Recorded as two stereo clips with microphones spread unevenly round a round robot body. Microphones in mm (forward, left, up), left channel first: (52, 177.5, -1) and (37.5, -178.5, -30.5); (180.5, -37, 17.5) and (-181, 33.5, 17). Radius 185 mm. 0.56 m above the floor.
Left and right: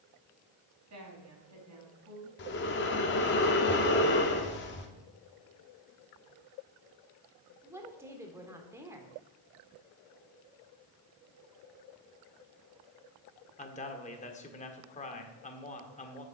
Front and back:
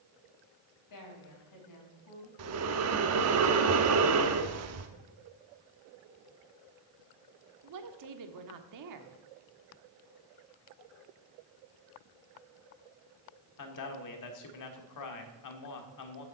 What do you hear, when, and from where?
0.9 s a woman speaking: 50° right, 4 m
2.4 s breathing: 145° left, 1.0 m
7.6 s a woman speaking: 170° right, 1.3 m
13.6 s a man speaking: 15° left, 1.6 m